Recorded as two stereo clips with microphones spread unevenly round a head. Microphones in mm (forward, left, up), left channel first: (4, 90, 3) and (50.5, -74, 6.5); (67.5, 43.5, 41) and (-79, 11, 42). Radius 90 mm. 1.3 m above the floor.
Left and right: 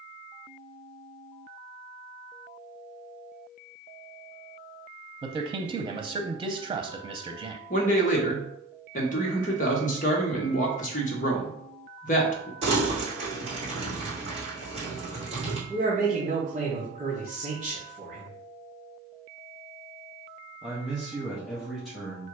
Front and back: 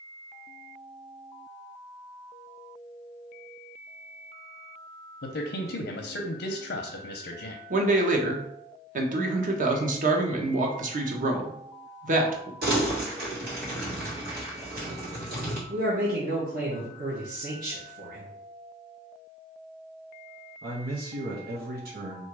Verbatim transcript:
One day later, and three hundred thousand starving men walked the streets of Rome. That We are making no claim of early saintship for him. I miss you at every turn.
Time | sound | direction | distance
5.2 | a man speaking | 5° right | 0.6 m
7.7 | a man speaking | 155° left | 1.1 m
12.6 | crumpling | 135° right | 2.5 m
15.7 | a man speaking | 130° right | 1.1 m
20.6 | a man speaking | 165° right | 0.9 m